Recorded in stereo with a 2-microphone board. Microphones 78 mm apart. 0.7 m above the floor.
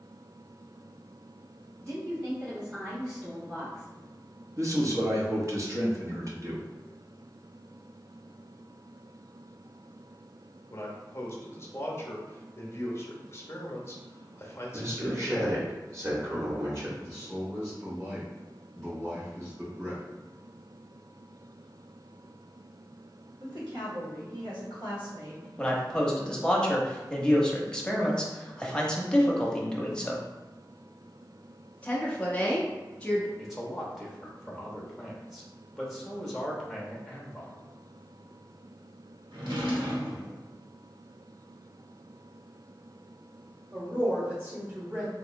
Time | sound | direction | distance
1.8 | a woman speaking | 35° right (ahead or behind) | 1.3 m
4.6 | a man speaking | 40° right (ahead or behind) | 0.8 m
10.7 | a man speaking | 35° left (ahead or behind) | 0.8 m
14.7 | a man speaking | 40° right (ahead or behind) | 1.4 m
17.0 | a man speaking | 30° right (ahead or behind) | 1.3 m
23.4 | a woman speaking | 75° right (ahead or behind) | 1.8 m
25.6 | a man speaking | 10° left (ahead or behind) | 0.8 m
31.8 | a woman speaking | 20° left (ahead or behind) | 0.6 m
33.4 | a man speaking | centre (ahead or behind) | 0.8 m
39.3 | a drawer | 85° right | 1.1 m
43.7 | a woman speaking | 25° right (ahead or behind) | 1.0 m